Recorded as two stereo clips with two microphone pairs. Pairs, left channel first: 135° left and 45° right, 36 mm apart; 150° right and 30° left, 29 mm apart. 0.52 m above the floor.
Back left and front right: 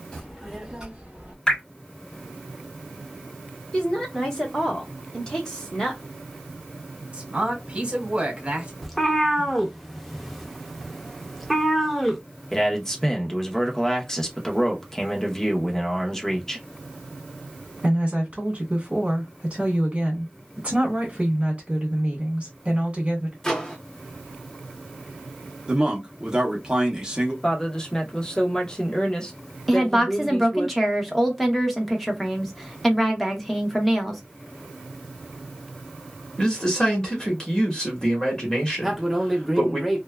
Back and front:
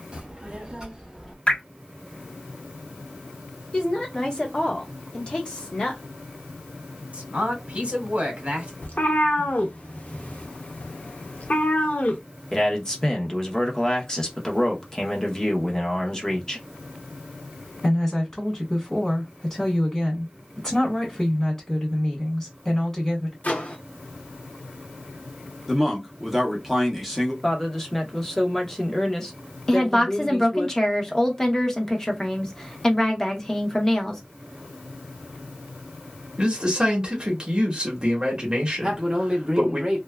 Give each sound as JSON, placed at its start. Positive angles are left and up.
{"t": 0.1, "sound": "a child speaking", "azimuth_deg": 75, "distance_m": 1.1}
{"t": 1.5, "sound": "dripping", "azimuth_deg": -165, "distance_m": 1.8}
{"t": 3.7, "sound": "a woman speaking", "azimuth_deg": -165, "distance_m": 1.3}
{"t": 7.1, "sound": "a man speaking", "azimuth_deg": 10, "distance_m": 1.2}
{"t": 8.8, "sound": "a cat meowing", "azimuth_deg": -140, "distance_m": 0.5}
{"t": 12.5, "sound": "a man speaking", "azimuth_deg": -170, "distance_m": 0.7}
{"t": 17.8, "sound": "a woman speaking", "azimuth_deg": -90, "distance_m": 1.7}
{"t": 23.4, "sound": "a microwave", "azimuth_deg": -155, "distance_m": 0.8}
{"t": 25.7, "sound": "a man speaking", "azimuth_deg": -40, "distance_m": 0.6}
{"t": 27.4, "sound": "a woman speaking", "azimuth_deg": 170, "distance_m": 0.7}
{"t": 29.7, "sound": "a woman speaking", "azimuth_deg": -145, "distance_m": 0.6}
{"t": 36.4, "sound": "a man speaking", "azimuth_deg": 80, "distance_m": 1.0}
{"t": 38.8, "sound": "a man speaking", "azimuth_deg": 40, "distance_m": 0.8}